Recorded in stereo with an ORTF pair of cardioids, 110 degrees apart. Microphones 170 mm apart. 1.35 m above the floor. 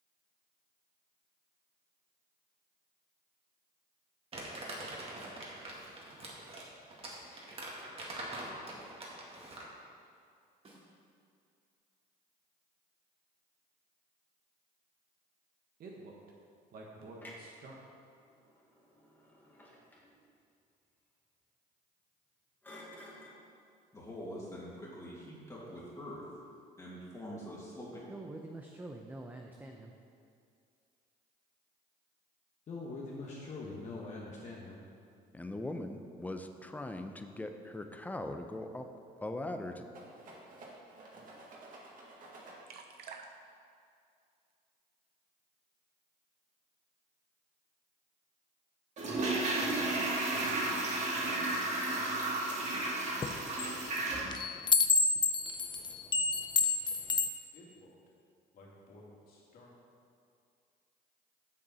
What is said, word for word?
It looked like Lord Stark. The hole is then quickly heaped up with earth and forms a sloping. Dilworthy must surely know I understand him. Dilworthy must surely know I understand him. And the woman was trying to get her cow to go up a ladder to... It looked like Lord Stark.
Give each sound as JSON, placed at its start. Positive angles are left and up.
{"t": 4.3, "sound": "crumpling", "azimuth_deg": -35, "distance_m": 2.0}
{"t": 10.7, "sound": "a snare drum", "azimuth_deg": -35, "distance_m": 2.0}
{"t": 15.8, "sound": "a man speaking", "azimuth_deg": -60, "distance_m": 1.4}
{"t": 17.2, "sound": "a clunk", "azimuth_deg": 10, "distance_m": 1.9}
{"t": 23.9, "sound": "a man speaking", "azimuth_deg": 20, "distance_m": 2.5}
{"t": 28.1, "sound": "a man speaking", "azimuth_deg": -10, "distance_m": 0.6}
{"t": 32.7, "sound": "a man speaking", "azimuth_deg": 45, "distance_m": 1.4}
{"t": 35.3, "sound": "a man speaking", "azimuth_deg": 10, "distance_m": 0.6}
{"t": 39.9, "sound": "a rattle", "azimuth_deg": -50, "distance_m": 2.0}
{"t": 42.7, "sound": "dripping", "azimuth_deg": -65, "distance_m": 0.9}
{"t": 49.0, "sound": "a toilet flushing", "azimuth_deg": -40, "distance_m": 2.0}
{"t": 53.2, "sound": "a chime", "azimuth_deg": 25, "distance_m": 0.5}
{"t": 57.5, "sound": "a man speaking", "azimuth_deg": 65, "distance_m": 2.5}